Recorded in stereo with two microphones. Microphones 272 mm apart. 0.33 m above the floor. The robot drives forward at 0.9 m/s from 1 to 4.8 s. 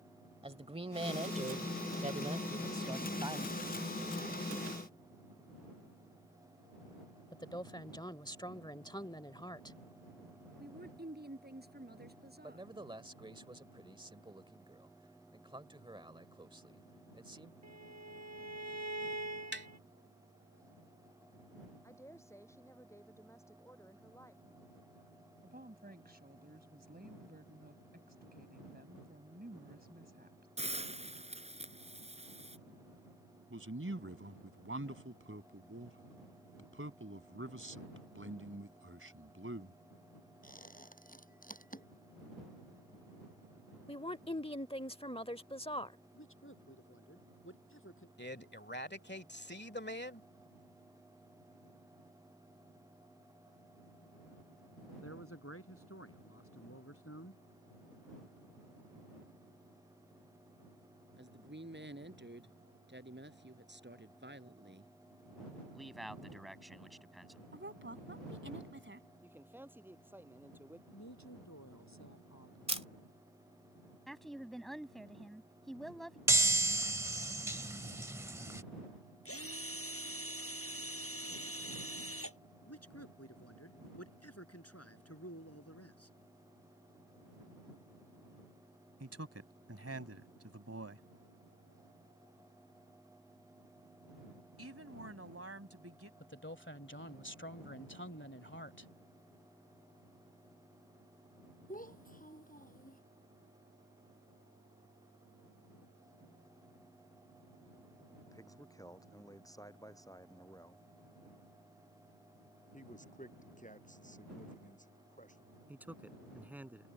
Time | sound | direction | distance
0.4 | a woman speaking | 20° right (ahead or behind) | ?
7.3 | a woman speaking | 15° left (ahead or behind) | ?
10.6 | a woman speaking | 35° right (ahead or behind) | ?
12.4 | a man speaking | 20° right (ahead or behind) | ?
17.6 | a violin | 75° right (ahead or behind) | ?
19.5 | tapping | 40° right (ahead or behind) | ?
21.8 | a woman speaking | 10° left (ahead or behind) | ?
25.4 | a woman speaking | 35° right (ahead or behind) | ?
30.6 | a hiss | 25° right (ahead or behind) | ?
33.5 | a man speaking | 50° right (ahead or behind) | ?
40.4 | a squeak | 30° left (ahead or behind) | ?
43.9 | a woman speaking | 20° left (ahead or behind) | ?
46.1 | a man speaking | 50° left (ahead or behind) | ?
48.2 | a man speaking | 40° left (ahead or behind) | ?
55.0 | a man speaking | 55° left (ahead or behind) | ?
61.2 | a woman speaking | 40° right (ahead or behind) | ?
65.7 | a man speaking | centre (ahead or behind) | ?
67.5 | a woman speaking | 45° right (ahead or behind) | ?
69.2 | a man speaking | 10° right (ahead or behind) | ?
70.9 | a woman speaking | 80° left | ?
72.7 | a camera shutter | 20° right (ahead or behind) | ?
74.1 | a woman speaking | centre (ahead or behind) | ?
76.3 | a chime | 10° right (ahead or behind) | ?
79.2 | a drill | 55° left (ahead or behind) | ?
82.7 | a man speaking | 60° left (ahead or behind) | ?
89.0 | a man speaking | 60° right (ahead or behind) | ?
94.6 | a woman speaking | 60° right (ahead or behind) | ?
96.2 | a woman speaking | 45° left (ahead or behind) | ?
101.7 | a child speaking | 30° left (ahead or behind) | ?
108.3 | a man speaking | 10° left (ahead or behind) | ?
112.7 | a man speaking | 30° left (ahead or behind) | ?
115.7 | a man speaking | 5° right (ahead or behind) | ?